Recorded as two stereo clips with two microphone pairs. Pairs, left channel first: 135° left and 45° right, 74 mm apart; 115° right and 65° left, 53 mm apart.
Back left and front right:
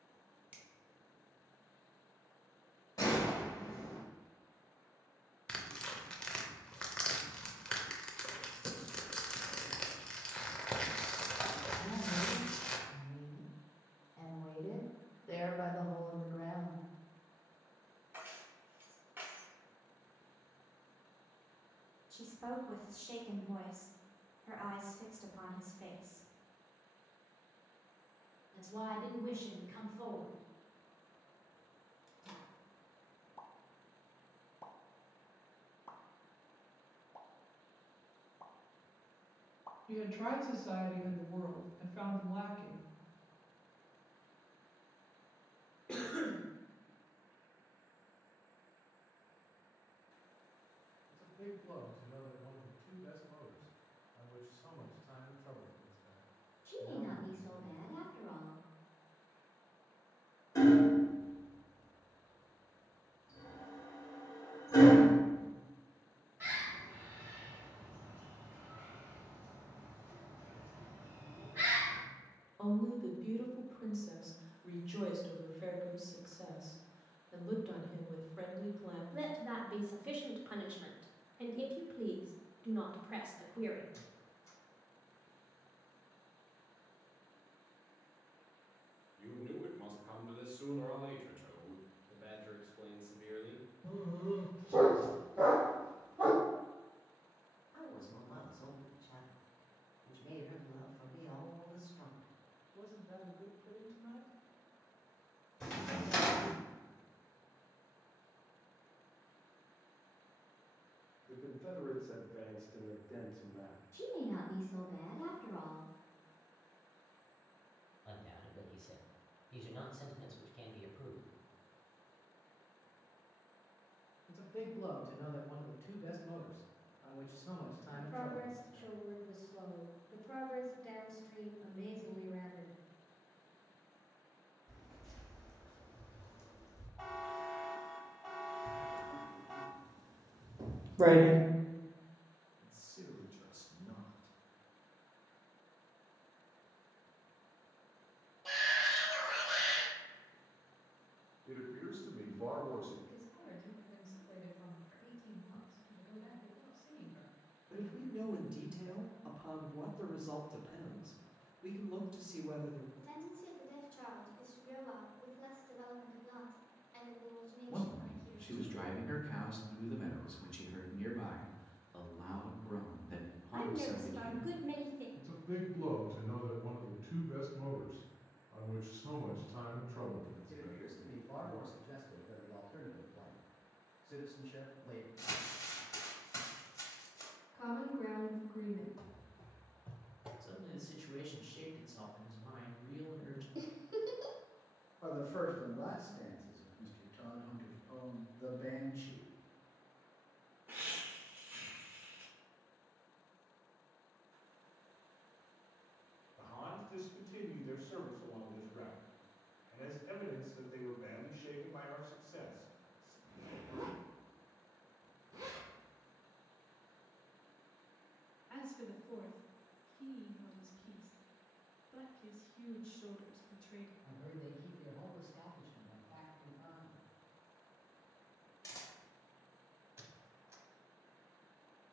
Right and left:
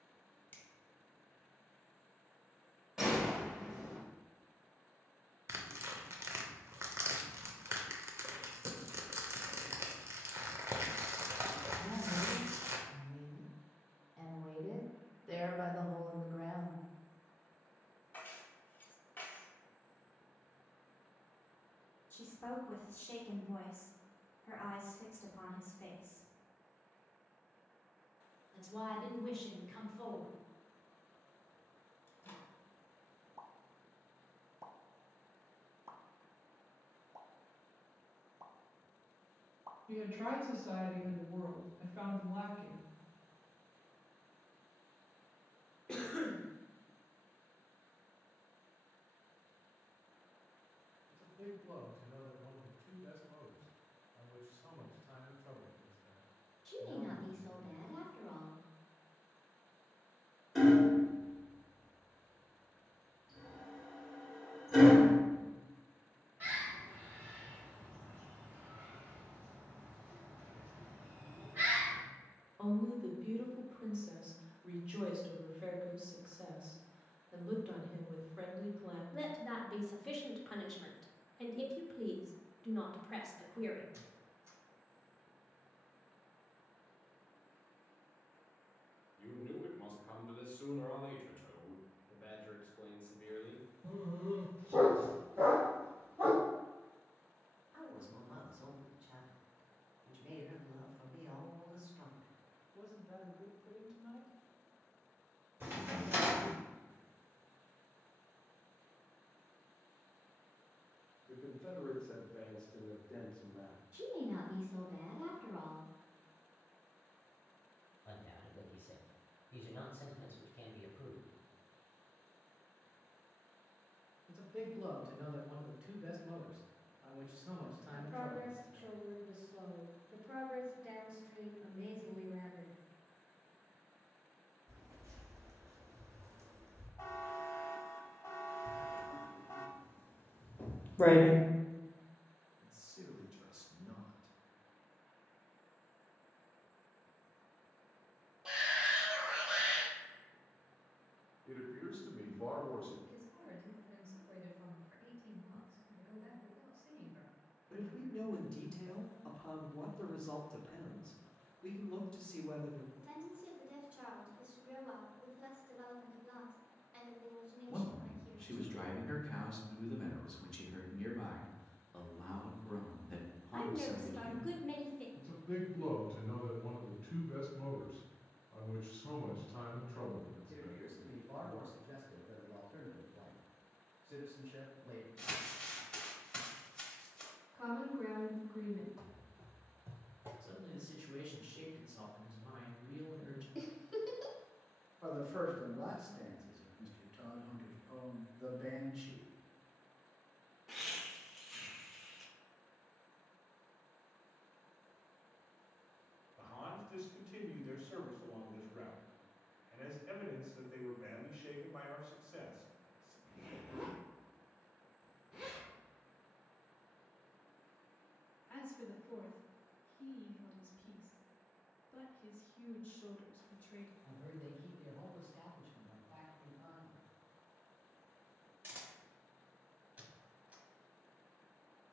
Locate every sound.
0.5 s a finger snap: 105° right, 0.9 m
3.0 s a gunshot: 135° left, 1.4 m
5.5 s tearing paper: 55° left, 0.5 m
11.8 s a woman speaking: 150° left, 0.8 m
18.1 s keys jangling: 85° right, 0.7 m
22.1 s a woman speaking: 140° right, 1.1 m
28.5 s a woman speaking: 25° right, 1.8 m
32.1 s a microwave: 125° right, 0.7 m
33.4 s a pop: 75° left, 0.5 m
39.9 s a woman speaking: 50° left, 1.6 m
45.9 s a cough: 170° right, 0.8 m
51.1 s a man speaking: 85° left, 1.4 m
56.6 s a woman speaking: 160° left, 1.2 m
60.5 s hammering: 150° left, 1.0 m
66.4 s a bird: 15° left, 1.7 m
72.6 s a woman speaking: 25° left, 1.0 m
79.1 s a woman speaking: 30° right, 0.7 m
83.9 s a squeak: 85° left, 1.2 m
89.2 s a man speaking: 90° right, 0.9 m
93.8 s a dog barking: 20° left, 1.7 m
97.7 s a woman speaking: 130° left, 1.6 m
102.7 s a woman speaking: 15° right, 1.3 m
105.6 s a crack: 55° left, 1.9 m
111.3 s a man speaking: 160° right, 1.2 m
113.9 s a woman speaking: 105° left, 1.2 m
118.0 s a man speaking: 145° right, 1.4 m
124.3 s a man speaking: 115° left, 1.1 m
127.9 s a woman speaking: 65° left, 1.0 m
134.7 s footsteps: 40° left, 1.8 m; by 136.9 s 95° left, 1.2 m
137.0 s a buzzer: 135° right, 0.7 m
138.7 s writing: 65° right, 0.5 m
142.6 s a man speaking: 5° right, 1.2 m
148.4 s a shout: 45° left, 0.8 m
151.4 s a man speaking: 50° right, 1.0 m
153.1 s a woman speaking: 60° left, 2.0 m
157.7 s a man speaking: 85° right, 0.9 m
163.0 s a woman speaking: 85° left, 1.1 m
167.7 s a man speaking: 170° right, 0.9 m
173.5 s a woman speaking: 60° right, 0.8 m
175.2 s a man speaking: 55° right, 1.3 m
180.5 s a man speaking: 75° left, 1.9 m
185.2 s crumpling: 170° left, 0.9 m
187.5 s a woman speaking: 100° left, 1.9 m
189.0 s running footsteps: 135° left, 1.1 m; by 190.3 s 25° left, 0.8 m
190.4 s a man speaking: 30° left, 1.2 m
193.6 s a giggle: 25° right, 0.7 m
195.0 s a man speaking: 130° left, 1.2 m
200.7 s laughter: 20° right, 0.8 m
206.4 s a man speaking: 130° left, 1.7 m
213.2 s a zipper: 15° right, 1.2 m
218.5 s a woman speaking: 155° right, 1.0 m
224.0 s a man speaking: 10° left, 1.9 m
228.6 s a camera shutter: 100° left, 0.9 m
230.0 s a squeak: 5° left, 0.7 m